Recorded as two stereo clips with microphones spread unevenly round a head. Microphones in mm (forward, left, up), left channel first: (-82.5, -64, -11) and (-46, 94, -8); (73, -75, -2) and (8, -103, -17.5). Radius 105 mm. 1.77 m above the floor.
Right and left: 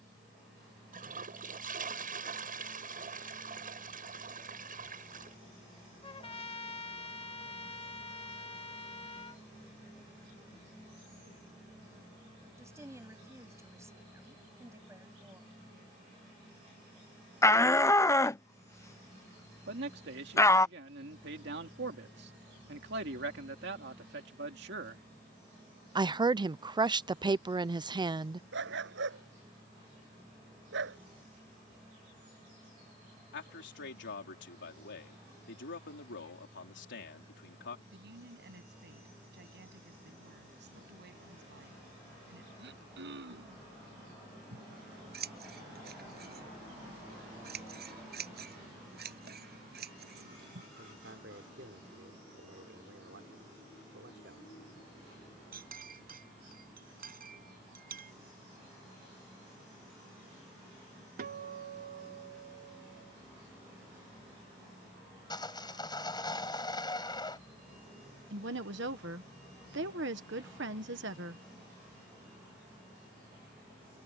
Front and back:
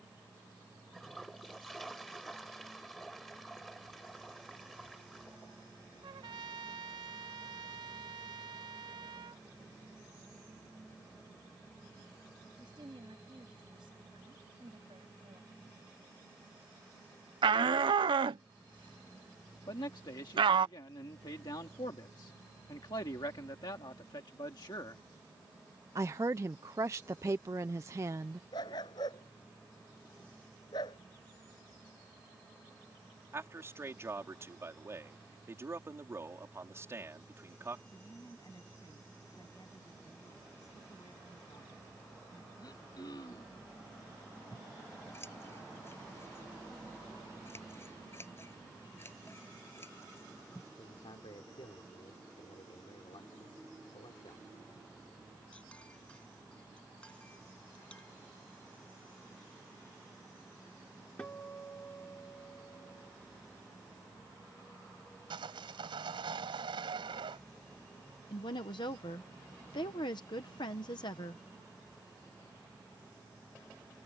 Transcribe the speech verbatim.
Justinian refused to receive them and declared war. Ah! But next day she ah! came again and paid down four bits, and Clytie reckoned that that ought to fetch Bud sure. I heard him crush the paper in his hand. After a stray job or two by the way, they drew up in the row upon the stand between Cock... The Union and its base, gigantic as they were, slipped away from his body, and it took And when it was over, they were as good friends as ever.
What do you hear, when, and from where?
0.9 s a toilet flushing: 110° left
6.0 s a trumpet: 160° right
12.6 s a woman speaking: 150° left
17.4 s a shout: 175° right
19.7 s a man speaking: 50° left
25.9 s a woman speaking: 140° left
28.5 s a dog barking: 70° left
33.3 s a man speaking: 100° right
37.9 s a woman speaking: 85° left
42.6 s throat clearing: 75° left
44.5 s scissors: 95° left
50.8 s a man speaking: 45° left
55.5 s a clink: 105° left
61.2 s a guitar: 100° left
65.3 s sawing: 165° right
68.3 s a woman speaking: 45° left